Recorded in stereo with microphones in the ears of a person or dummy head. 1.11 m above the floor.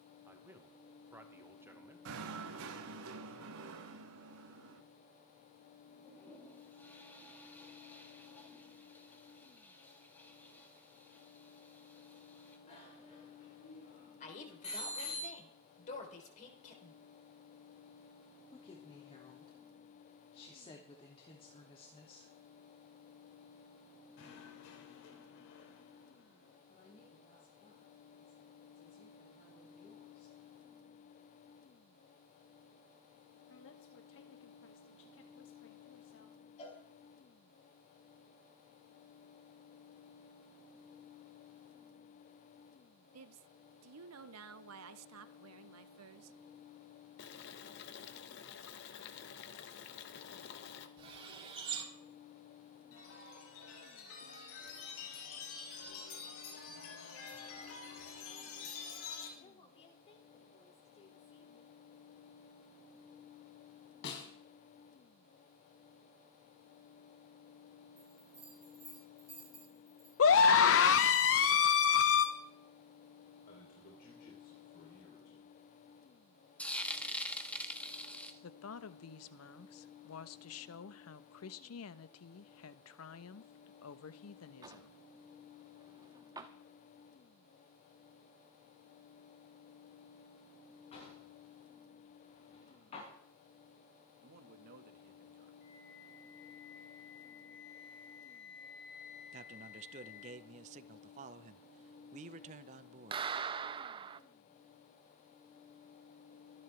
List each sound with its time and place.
0.3 s a man speaking: 10° right (ahead or behind), 1.3 m
2.0 s knocking: 75° right (ahead or behind), 1.2 m
5.9 s a toilet flushing: 10° left (ahead or behind), 3.5 m
12.7 s a bicycle bell: 40° left (ahead or behind), 8.5 m
14.2 s a woman speaking: 40° left (ahead or behind), 3.5 m
18.5 s a woman speaking: 30° left (ahead or behind), 2.5 m
24.2 s knocking: 80° left, 2.5 m
26.7 s a woman speaking: 35° left (ahead or behind), 6 m
33.5 s a woman speaking: 65° left (ahead or behind), 1.9 m
36.6 s a cowbell: 35° left (ahead or behind), 5.5 m
43.1 s a woman speaking: 85° right, 1.1 m
47.2 s boiling: 60° left (ahead or behind), 1.3 m
51.0 s a bird: 30° right (ahead or behind), 3 m
52.9 s a chime: 80° left, 5.5 m
59.4 s a woman speaking: 35° left (ahead or behind), 2.5 m
64.0 s a snare drum: 65° left (ahead or behind), 4 m
68.0 s a bell: 20° left (ahead or behind), 6.5 m
70.2 s a scream: 65° left (ahead or behind), 0.7 m
73.4 s a man speaking: 55° left (ahead or behind), 3 m
76.6 s frying: 10° left (ahead or behind), 1.1 m
78.4 s a woman speaking: 80° left, 0.9 m
84.6 s a drawer: 15° right (ahead or behind), 0.7 m
90.9 s a drawer: 40° left (ahead or behind), 6 m
94.2 s a man speaking: 50° right (ahead or behind), 1.6 m
95.6 s a flute: 50° left (ahead or behind), 4.5 m
99.3 s a man speaking: 40° right (ahead or behind), 0.7 m
103.1 s a clap: 25° right (ahead or behind), 0.5 m